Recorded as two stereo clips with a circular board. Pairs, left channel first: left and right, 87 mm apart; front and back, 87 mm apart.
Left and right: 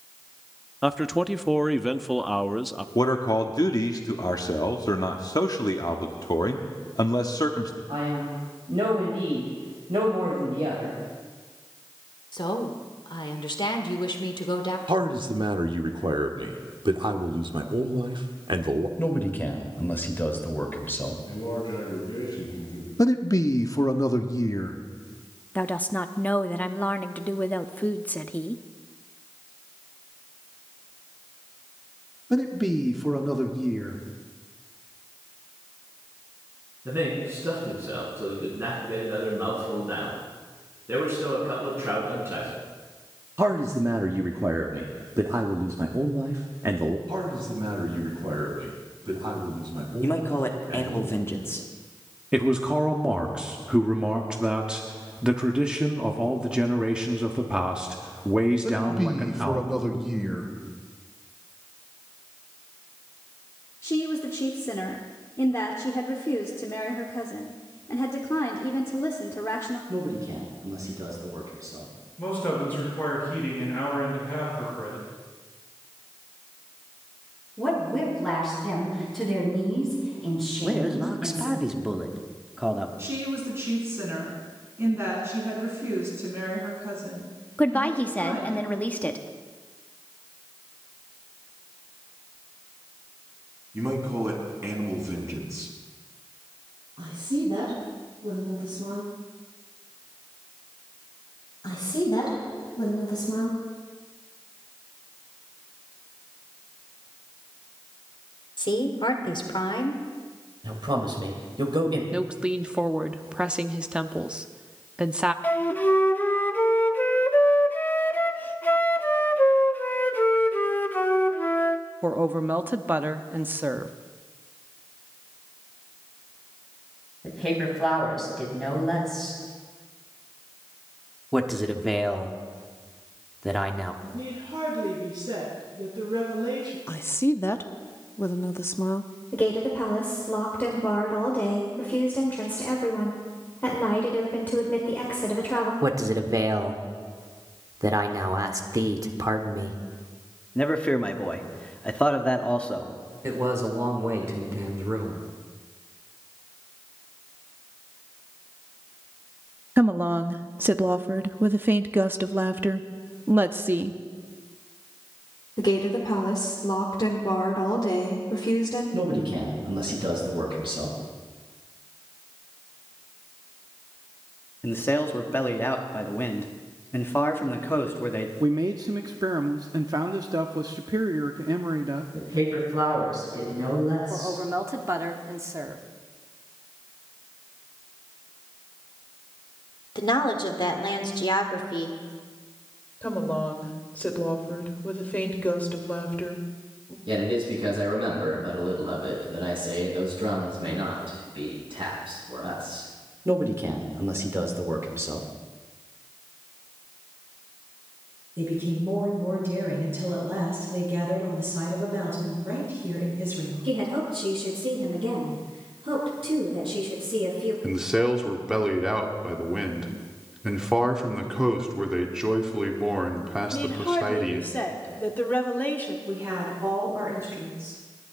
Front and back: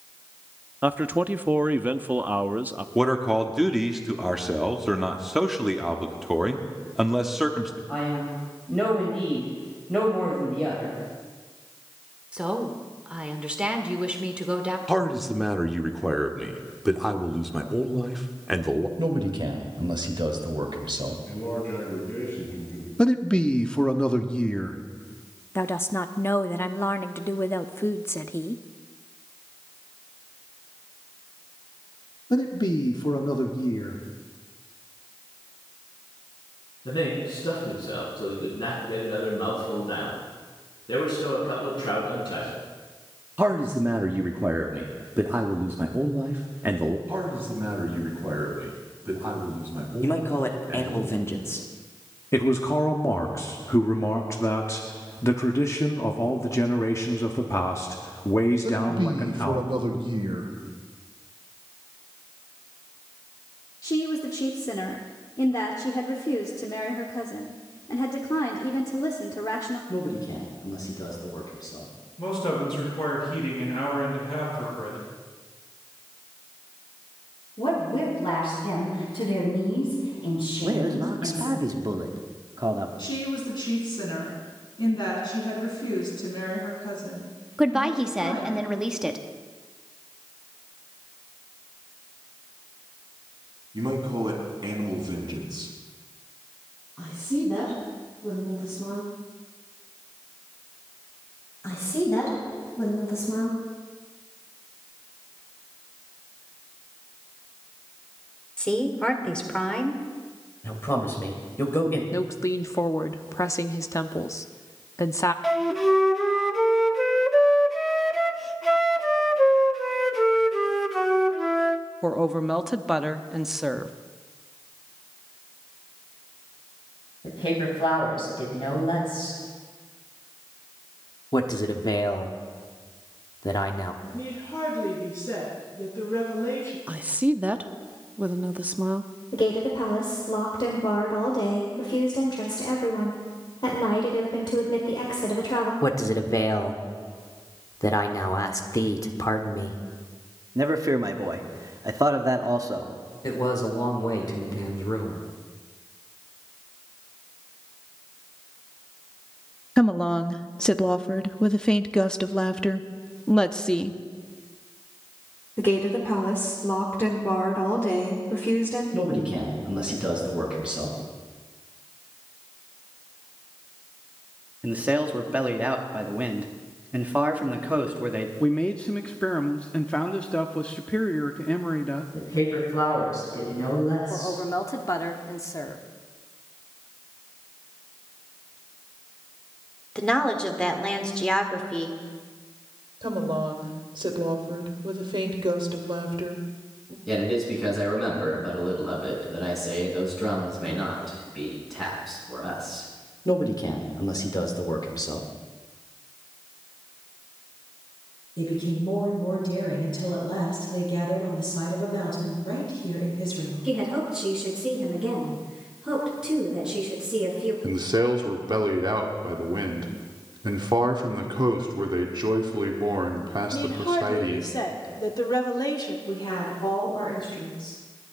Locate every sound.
0.8 s a man speaking: straight behind, 0.5 m
3.0 s a man speaking: 95° left, 1.0 m
7.9 s a man speaking: 85° right, 3 m
12.3 s a woman speaking: 105° left, 1.8 m
14.9 s a man speaking: 90° right, 1.2 m
19.0 s a man speaking: 155° left, 2.5 m
21.2 s a man speaking: 60° left, 8.5 m
23.0 s a man speaking: 75° left, 0.9 m
25.6 s a woman speaking: 35° left, 0.7 m
32.3 s a man speaking: straight ahead, 1.1 m
36.9 s a man speaking: 25° right, 6 m
43.4 s a man speaking: 125° right, 1.0 m
47.1 s a man speaking: 115° right, 5 m
50.0 s a man speaking: 45° left, 1.6 m
52.3 s a man speaking: 15° right, 1.2 m
58.6 s a man speaking: 175° right, 1.8 m
63.8 s a woman speaking: 40° left, 1.4 m
69.9 s a man speaking: 40° right, 6.5 m
72.2 s a man speaking: 25° left, 8.5 m
77.6 s a woman speaking: 5° left, 8.5 m
80.6 s a man speaking: 170° right, 1.5 m
83.0 s a woman speaking: 30° right, 6 m
87.6 s a woman speaking: 110° left, 0.9 m
93.7 s a man speaking: 145° right, 4.5 m
97.0 s a woman speaking: 80° right, 6 m
101.6 s a woman speaking: 55° left, 4.5 m
108.6 s a woman speaking: 75° left, 1.9 m
110.6 s a man speaking: 60° right, 2.5 m
112.1 s a woman speaking: 15° right, 0.7 m
115.4 s a flute: 85° left, 0.7 m
122.0 s a woman speaking: 100° right, 0.6 m
127.2 s a woman speaking: 5° left, 5 m
131.3 s a man speaking: straight ahead, 1.3 m
134.0 s a woman speaking: 60° right, 8 m
136.9 s a woman speaking: 120° left, 0.7 m
139.3 s a woman speaking: 25° left, 1.9 m
145.8 s a man speaking: 45° right, 1.3 m
150.6 s a man speaking: 160° left, 1.2 m
153.2 s a man speaking: 35° right, 2.5 m
159.8 s a woman speaking: 65° right, 0.6 m
165.6 s a woman speaking: 60° left, 1.8 m
168.9 s a man speaking: 100° right, 7 m
174.6 s a man speaking: 125° left, 1.3 m
178.4 s a man speaking: 70° right, 0.7 m
182.1 s a woman speaking: 50° right, 5 m
184.1 s a woman speaking: 40° right, 1.4 m
189.9 s a woman speaking: 80° left, 1.6 m
193.0 s a woman speaking: 160° left, 2 m
197.1 s a man speaking: 90° right, 7 m
203.2 s a man speaking: 35° right, 2 m
208.4 s a woman speaking: 25° right, 7.5 m
213.6 s a woman speaking: 100° right, 8.5 m
217.6 s a man speaking: 170° right, 1.5 m
223.4 s a woman speaking: 25° left, 1.7 m
226.1 s a woman speaking: 25° right, 7.5 m